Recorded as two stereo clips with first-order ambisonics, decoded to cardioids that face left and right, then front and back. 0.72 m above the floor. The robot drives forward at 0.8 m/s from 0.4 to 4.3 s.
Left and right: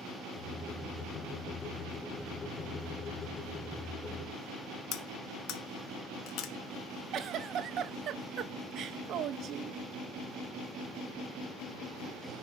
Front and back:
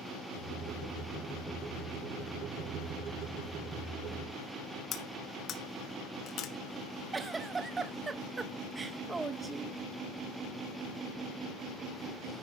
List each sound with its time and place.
4.9 s cutlery clinking: 55° left, 1.0 m
7.1 s a giggle: 110° right, 0.7 m